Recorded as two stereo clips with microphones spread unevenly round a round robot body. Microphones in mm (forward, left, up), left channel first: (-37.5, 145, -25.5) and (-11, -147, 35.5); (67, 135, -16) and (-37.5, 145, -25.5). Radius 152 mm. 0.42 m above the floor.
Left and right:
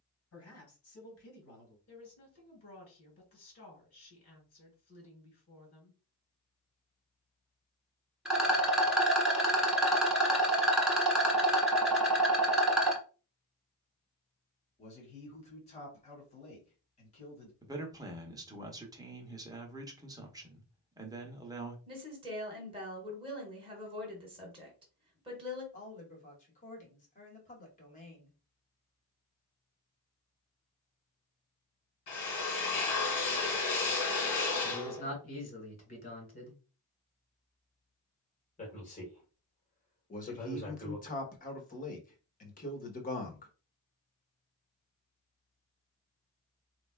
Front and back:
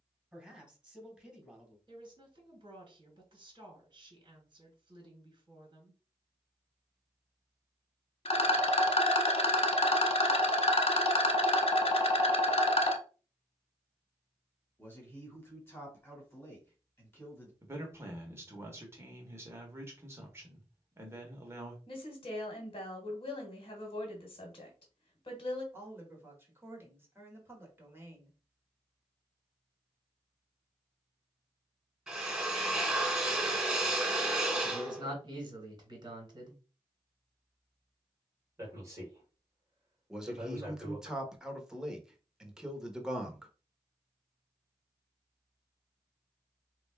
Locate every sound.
0.3 s a man speaking: 100° left, 2.5 m
1.9 s a woman speaking: 145° left, 2.5 m
8.2 s a rattle: straight ahead, 0.7 m
14.8 s a man speaking: 60° left, 1.6 m
17.6 s a man speaking: 170° right, 0.8 m
21.9 s a woman speaking: 5° right, 1.4 m
25.7 s a woman speaking: 125° left, 1.6 m
32.1 s a drill: 95° left, 2 m
34.6 s a man speaking: 140° left, 2.5 m
38.6 s a man speaking: 135° left, 1.9 m
40.1 s a man speaking: 100° left, 1.0 m